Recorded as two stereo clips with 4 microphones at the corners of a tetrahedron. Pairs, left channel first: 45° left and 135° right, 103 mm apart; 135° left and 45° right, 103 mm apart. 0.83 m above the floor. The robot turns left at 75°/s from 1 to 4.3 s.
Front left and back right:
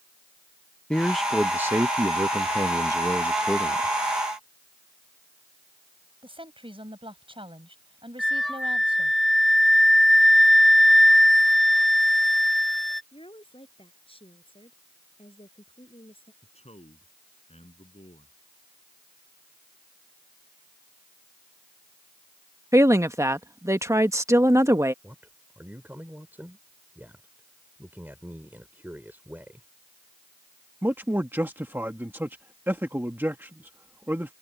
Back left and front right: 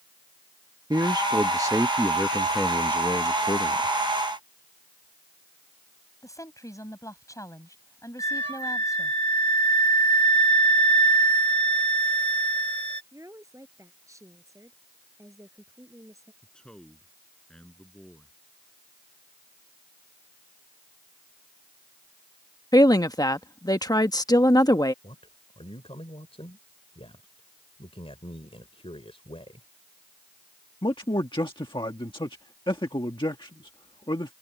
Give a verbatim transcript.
Fears toward the safety of their companions arose accordingly. The sentries on the bluff challenged and received no answer. "You're always like that," she answered, as though completely misled. The toad and the boy. Failing of that, they tried still another way. "What? Are you coming, Watson?" he asked, looking at me in a curious way. Much more justified than such ethical objections, or the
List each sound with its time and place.
0.9 s a man speaking: 30° right; by 4.0 s 110° left
6.2 s a woman speaking: 165° right
8.2 s a flute: 40° right
13.1 s a woman speaking: 15° left
16.4 s a man speaking: 55° left
22.7 s a woman speaking: 170° left
25.0 s a man speaking: 155° left
30.8 s a man speaking: 160° left